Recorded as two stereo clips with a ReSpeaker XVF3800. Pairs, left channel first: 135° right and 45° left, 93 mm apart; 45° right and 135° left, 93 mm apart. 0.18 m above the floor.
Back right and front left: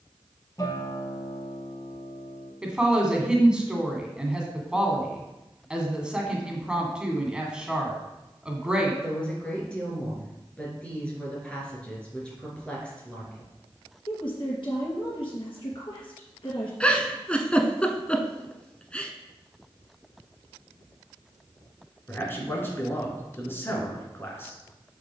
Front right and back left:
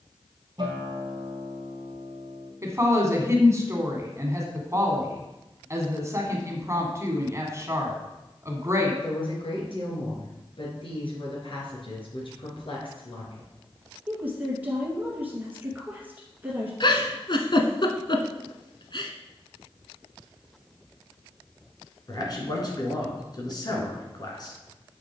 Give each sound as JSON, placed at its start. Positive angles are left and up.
{"t": 0.6, "sound": "a guitar", "azimuth_deg": 175, "distance_m": 2.5}
{"t": 2.6, "sound": "a woman speaking", "azimuth_deg": 115, "distance_m": 1.6}
{"t": 9.0, "sound": "a woman speaking", "azimuth_deg": -55, "distance_m": 3.5}
{"t": 14.1, "sound": "a woman speaking", "azimuth_deg": -150, "distance_m": 2.5}
{"t": 16.8, "sound": "a giggle", "azimuth_deg": -60, "distance_m": 0.9}
{"t": 22.1, "sound": "a man speaking", "azimuth_deg": -75, "distance_m": 2.5}